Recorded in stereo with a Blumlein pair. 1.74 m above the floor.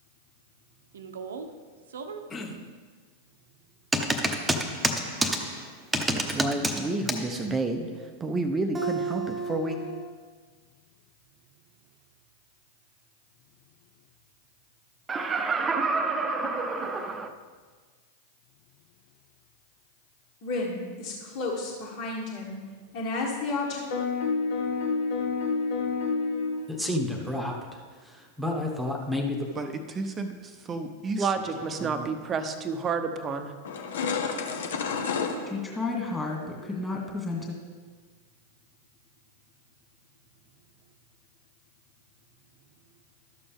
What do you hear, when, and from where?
0.9 s a woman speaking: 65° right, 0.8 m
2.3 s throat clearing: 20° left, 1.0 m
3.9 s typing on a keyboard: 5° right, 0.9 m
6.1 s a man speaking: 20° right, 0.6 m
8.8 s a guitar: 15° right, 1.1 m
15.1 s laughter: 20° right, 0.8 m
20.4 s a woman speaking: 45° left, 1.7 m
23.9 s a piano: 60° left, 1.5 m
26.7 s a man speaking: 5° right, 1.1 m
29.6 s a man speaking: 25° right, 0.6 m
31.2 s a woman speaking: 25° right, 0.8 m
33.6 s crushing: 60° left, 0.8 m
35.5 s a woman speaking: 10° left, 2 m